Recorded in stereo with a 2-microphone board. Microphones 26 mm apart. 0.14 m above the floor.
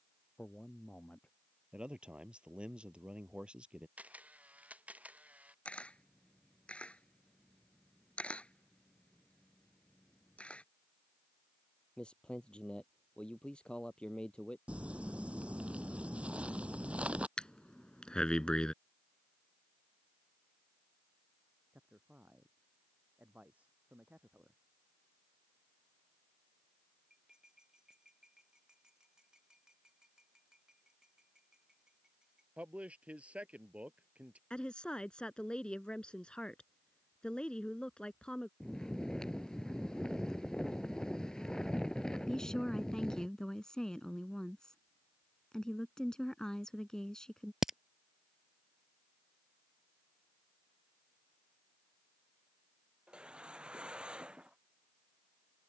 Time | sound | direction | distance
0.4 | a man speaking | 50° left (ahead or behind) | ?
1.7 | a man speaking | 40° right (ahead or behind) | ?
4.0 | a camera shutter | 60° right (ahead or behind) | ?
5.7 | a camera shutter | 55° left (ahead or behind) | ?
12.0 | a man speaking | 35° left (ahead or behind) | ?
14.7 | crumpling | 55° right (ahead or behind) | ?
17.4 | breathing | 35° left (ahead or behind) | ?
21.7 | a man speaking | 65° right (ahead or behind) | ?
27.1 | cutlery clinking | 30° right (ahead or behind) | ?
32.6 | a man speaking | 60° right (ahead or behind) | ?
34.5 | a woman speaking | 40° left (ahead or behind) | ?
38.6 | snoring | 30° left (ahead or behind) | ?
42.3 | a woman speaking | 25° left (ahead or behind) | ?
47.6 | a crack | 15° right (ahead or behind) | ?
53.1 | a whoosh | 35° right (ahead or behind) | ?